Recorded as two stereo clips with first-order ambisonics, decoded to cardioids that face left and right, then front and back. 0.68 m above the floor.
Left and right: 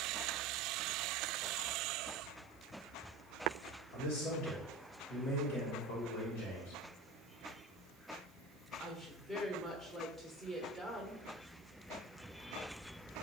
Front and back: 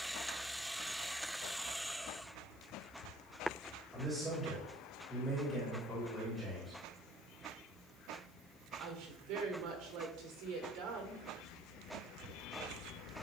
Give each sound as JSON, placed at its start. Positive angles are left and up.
{"t": 3.9, "sound": "a man speaking", "azimuth_deg": 95, "distance_m": 3.0}
{"t": 8.8, "sound": "a woman speaking", "azimuth_deg": 165, "distance_m": 1.9}